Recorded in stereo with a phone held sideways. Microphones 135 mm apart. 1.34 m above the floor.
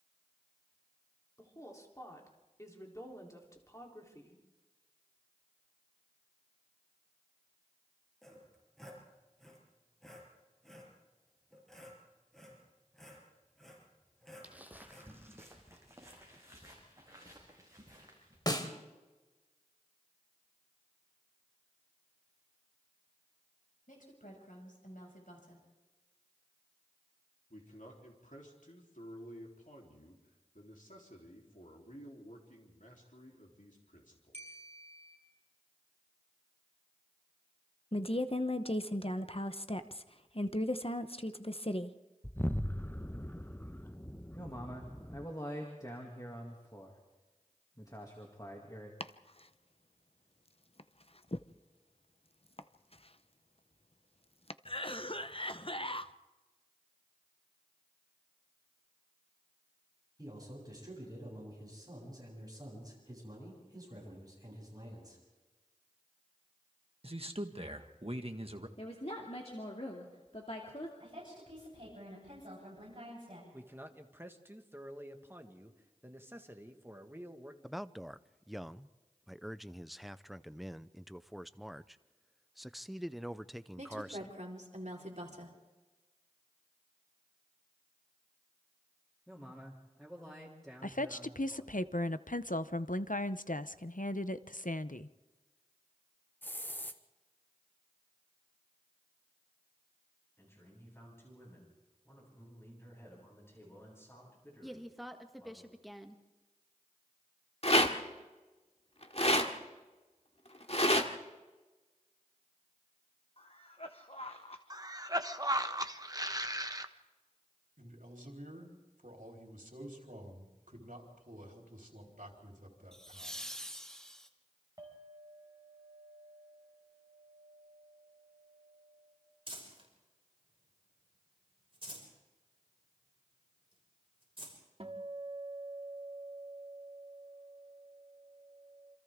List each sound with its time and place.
1.4 s a woman speaking: 20° left (ahead or behind), 3.5 m
8.2 s sawing: centre (ahead or behind), 6.5 m
14.4 s footsteps: 10° right (ahead or behind), 2.5 m; by 18.4 s 25° right (ahead or behind), 8 m
18.5 s a snare drum: 30° left (ahead or behind), 1.9 m
23.9 s a woman speaking: 85° left, 6.5 m
27.5 s a man speaking: 75° left (ahead or behind), 3.5 m
34.3 s a bell: 55° right (ahead or behind), 8.5 m
37.9 s a woman speaking: 45° left (ahead or behind), 0.9 m
42.2 s an explosion: 15° left (ahead or behind), 0.7 m
44.4 s a man speaking: 25° left (ahead or behind), 2.5 m
49.0 s chopping: 50° left (ahead or behind), 0.6 m
54.6 s a cough: 40° left (ahead or behind), 0.9 m
60.2 s a man speaking: 30° right (ahead or behind), 8.5 m
67.0 s a man speaking: 45° right (ahead or behind), 1.8 m
68.8 s a woman speaking: 50° left (ahead or behind), 2.5 m
71.0 s a woman speaking: 40° right (ahead or behind), 9 m
73.5 s a man speaking: 15° right (ahead or behind), 1.7 m
77.6 s a man speaking: centre (ahead or behind), 0.6 m
83.8 s a woman speaking: 60° right (ahead or behind), 4 m
89.3 s a man speaking: 5° left (ahead or behind), 3 m
90.8 s a woman speaking: 85° left, 0.8 m
96.4 s a hiss: 15° left (ahead or behind), 1.1 m
100.4 s a man speaking: 20° left (ahead or behind), 9.5 m
104.6 s a woman speaking: centre (ahead or behind), 1.6 m
107.6 s a rattle: 50° left (ahead or behind), 1.5 m
113.4 s a cough: 50° left (ahead or behind), 1.0 m
114.7 s a cough: 30° right (ahead or behind), 1.2 m
117.8 s a man speaking: 85° right, 4 m
122.9 s laughter: 5° left (ahead or behind), 2 m
124.8 s a clink: 25° right (ahead or behind), 5 m
129.5 s crumpling: 45° right (ahead or behind), 6 m
134.8 s a guitar: 45° right (ahead or behind), 1.8 m